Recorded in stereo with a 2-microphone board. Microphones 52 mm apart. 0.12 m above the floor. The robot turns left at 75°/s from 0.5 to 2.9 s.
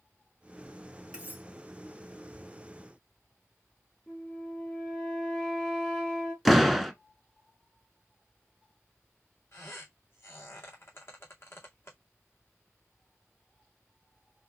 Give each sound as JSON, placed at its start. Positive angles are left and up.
{"t": 1.1, "sound": "cutlery clinking", "side_deg": -20, "distance_m": 1.3}
{"t": 4.1, "sound": "a flute", "side_deg": 15, "distance_m": 1.6}
{"t": 6.5, "sound": "a door slam", "side_deg": 0, "distance_m": 0.7}
{"t": 9.5, "sound": "a squeak", "side_deg": 50, "distance_m": 2.0}